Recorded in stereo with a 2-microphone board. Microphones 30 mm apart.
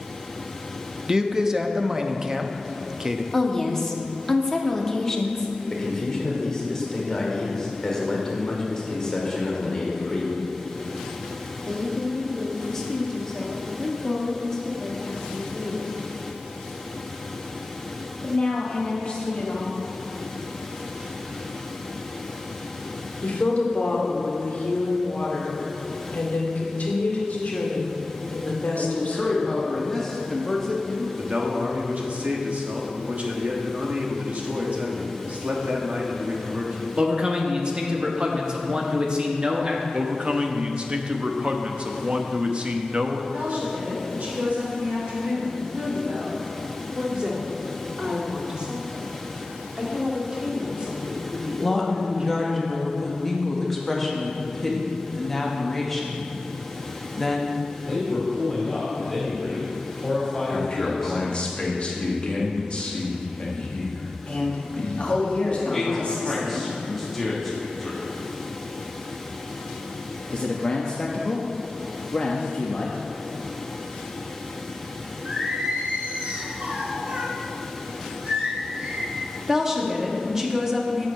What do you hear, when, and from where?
1.1 s a man speaking: 20° right (ahead or behind), 0.6 m
3.3 s a woman speaking: 20° left (ahead or behind), 1.0 m
5.7 s a man speaking: 25° left (ahead or behind), 1.9 m
11.7 s a woman speaking: 15° left (ahead or behind), 1.3 m
18.2 s a woman speaking: 40° left (ahead or behind), 1.3 m
23.2 s a woman speaking: 60° left (ahead or behind), 1.6 m
28.8 s a man speaking: 15° left (ahead or behind), 1.0 m
31.2 s a man speaking: 50° right (ahead or behind), 1.3 m
37.0 s a man speaking: 30° right (ahead or behind), 0.9 m
39.9 s a man speaking: 35° right (ahead or behind), 0.7 m
43.3 s a woman speaking: 70° right (ahead or behind), 2.5 m
47.0 s a woman speaking: 30° right (ahead or behind), 1.8 m
51.6 s a woman speaking: 10° left (ahead or behind), 1.1 m
57.9 s a man speaking: 10° left (ahead or behind), 3 m
60.5 s a man speaking: 40° left (ahead or behind), 1.5 m
64.3 s a man speaking: 45° left (ahead or behind), 1.4 m
65.7 s a man speaking: 5° left (ahead or behind), 1.5 m
70.3 s a man speaking: 35° left (ahead or behind), 0.7 m
75.2 s singing: 60° right (ahead or behind), 3 m
79.5 s a woman speaking: 10° right (ahead or behind), 1.1 m